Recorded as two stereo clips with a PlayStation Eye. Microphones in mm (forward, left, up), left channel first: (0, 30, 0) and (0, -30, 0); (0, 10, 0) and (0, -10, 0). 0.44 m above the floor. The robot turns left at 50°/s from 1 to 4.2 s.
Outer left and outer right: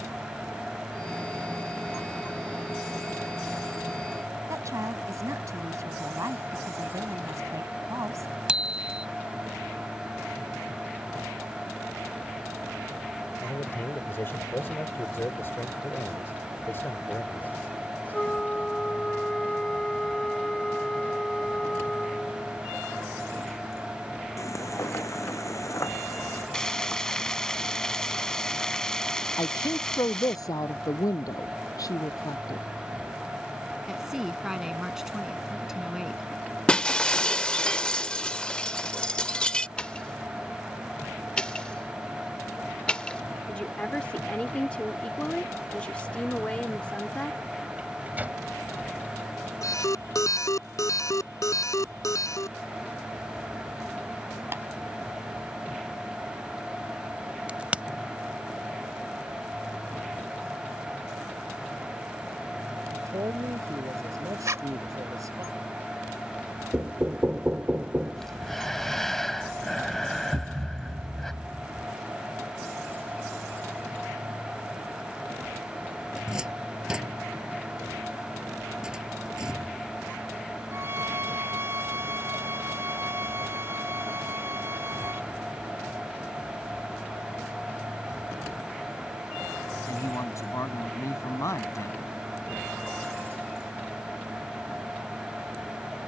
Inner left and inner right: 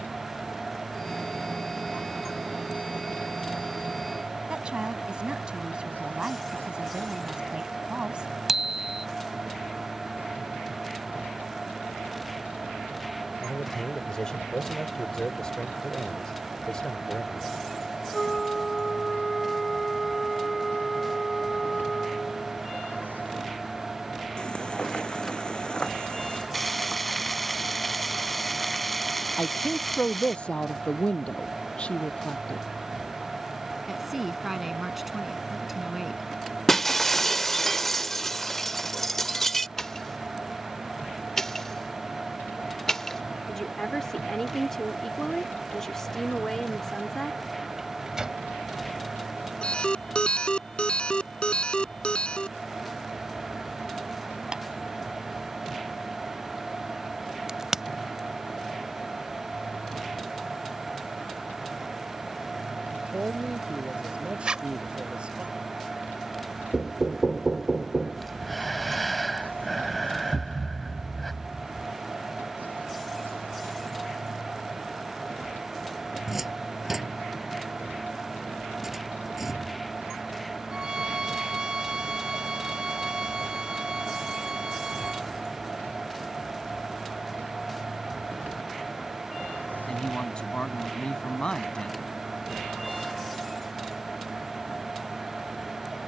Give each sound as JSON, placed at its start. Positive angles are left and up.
{"t": 4.5, "sound": "a woman speaking", "side_deg": -60}
{"t": 8.5, "sound": "a bicycle bell", "side_deg": -15}
{"t": 13.4, "sound": "a man speaking", "side_deg": 45}
{"t": 18.1, "sound": "a flute", "side_deg": 15}
{"t": 24.4, "sound": "frying", "side_deg": 60}
{"t": 26.5, "sound": "frying", "side_deg": 10}
{"t": 29.4, "sound": "a woman speaking", "side_deg": 85}
{"t": 33.9, "sound": "a woman speaking", "side_deg": -10}
{"t": 36.7, "sound": "breaking glass", "side_deg": 15}
{"t": 39.8, "sound": "a pop", "side_deg": 15}
{"t": 43.5, "sound": "a woman speaking", "side_deg": 20}
{"t": 47.8, "sound": "a microwave", "side_deg": -30}
{"t": 49.6, "sound": "an alarm", "side_deg": 65}
{"t": 54.5, "sound": "tapping", "side_deg": -45}
{"t": 57.5, "sound": "a crack", "side_deg": -25}
{"t": 62.9, "sound": "a man speaking", "side_deg": -65}
{"t": 64.5, "sound": "a zipper", "side_deg": -55}
{"t": 66.7, "sound": "knocking", "side_deg": -25}
{"t": 68.2, "sound": "breathing", "side_deg": 5}
{"t": 70.3, "sound": "a thud", "side_deg": -75}
{"t": 76.2, "sound": "a cupboard door", "side_deg": -15}
{"t": 80.7, "sound": "a violin", "side_deg": -45}
{"t": 89.9, "sound": "a man speaking", "side_deg": 60}